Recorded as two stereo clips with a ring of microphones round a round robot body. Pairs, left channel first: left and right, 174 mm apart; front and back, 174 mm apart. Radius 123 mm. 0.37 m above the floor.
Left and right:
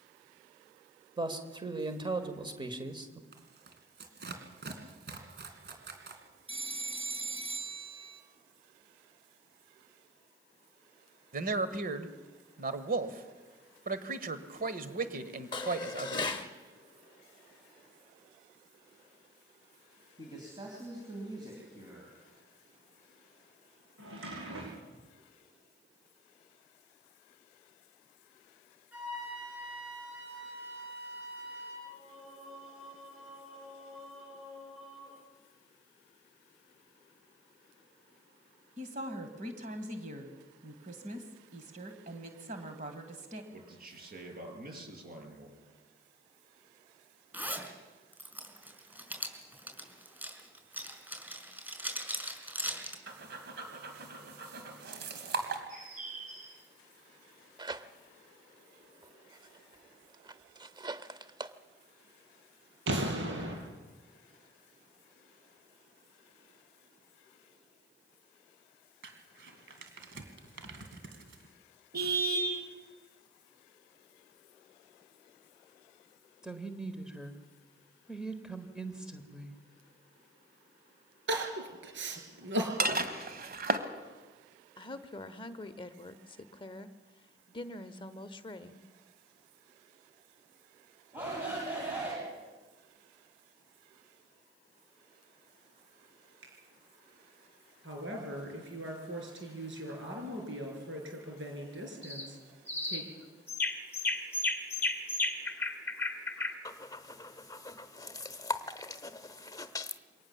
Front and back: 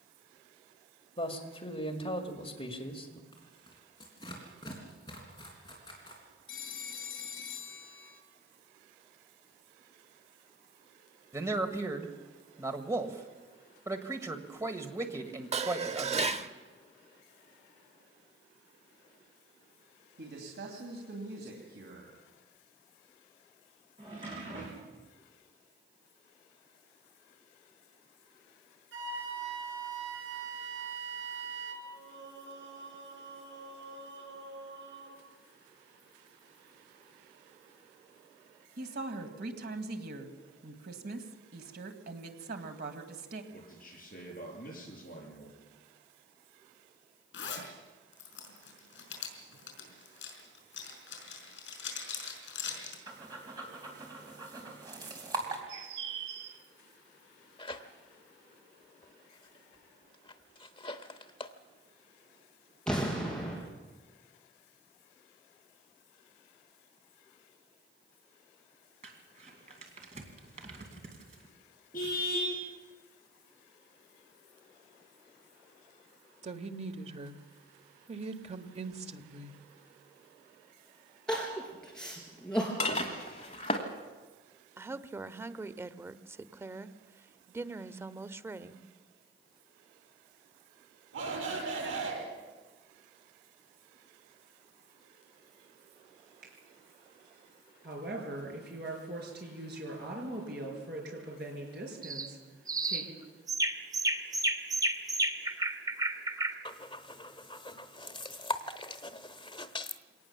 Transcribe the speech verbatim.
Thus, through the intelligible species, then there appeared not a wolf, but a creature quite as wicked and quite as ugly. He discusses the music here. He saw her three times a year, when Christmas, Easter, and Midsummer brought her to stay. What did she say about Missus Langmore? Though he needed her, he had come instantly. I hope you are hungry, Edward, said Clara. Dinner is almost ready. However, if you are forced to use your automobile for a trip of any distance, take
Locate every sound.
1.2 s a man speaking: 45° right, 1.9 m
3.3 s tearing paper: 75° right, 3.5 m
6.5 s a phone ringing: 30° right, 3 m
11.3 s a man speaking: 105° right, 1.5 m
15.5 s dishes clattering: 150° left, 0.9 m
20.2 s a man speaking: 160° right, 3 m
24.0 s a drawer: 110° right, 7.5 m
28.9 s a flute: 175° right, 5 m
31.8 s singing: straight behind, 4.5 m
38.8 s a woman speaking: 140° right, 2 m
43.5 s a man speaking: 55° right, 7.5 m
47.3 s a zipper: 10° right, 4.5 m
53.1 s breathing: 110° right, 3 m
55.7 s a bird: 150° right, 2.5 m
57.6 s tearing paper: 45° right, 0.9 m
62.9 s an explosion: 85° right, 3.5 m
69.0 s crumpling: 120° right, 2 m
71.9 s a car horn: 60° right, 8 m
76.4 s a woman speaking: 175° right, 1.3 m
81.3 s crying: 85° right, 3.5 m
82.8 s dishes clattering: 60° right, 1.4 m
84.8 s a woman speaking: 120° left, 0.8 m
91.1 s a shout: 175° right, 10 m
96.4 s a finger snap: 125° right, 4.5 m
97.8 s a woman speaking: 130° right, 5.5 m
102.0 s a bird: 150° left, 1.5 m
106.7 s breathing: 35° left, 1.1 m